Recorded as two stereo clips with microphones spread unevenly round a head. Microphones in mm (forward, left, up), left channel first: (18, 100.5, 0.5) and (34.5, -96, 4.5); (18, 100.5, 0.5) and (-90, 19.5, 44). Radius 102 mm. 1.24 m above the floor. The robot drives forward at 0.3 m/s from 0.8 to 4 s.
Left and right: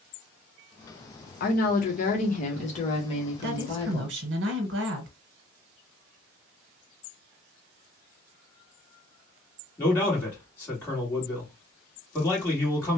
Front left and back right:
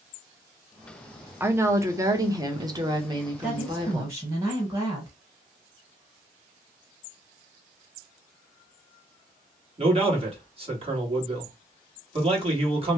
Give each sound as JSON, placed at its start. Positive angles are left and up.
{"t": 1.4, "sound": "a woman speaking", "azimuth_deg": 135, "distance_m": 0.8}
{"t": 3.4, "sound": "a woman speaking", "azimuth_deg": -55, "distance_m": 1.1}
{"t": 9.8, "sound": "a man speaking", "azimuth_deg": 175, "distance_m": 1.7}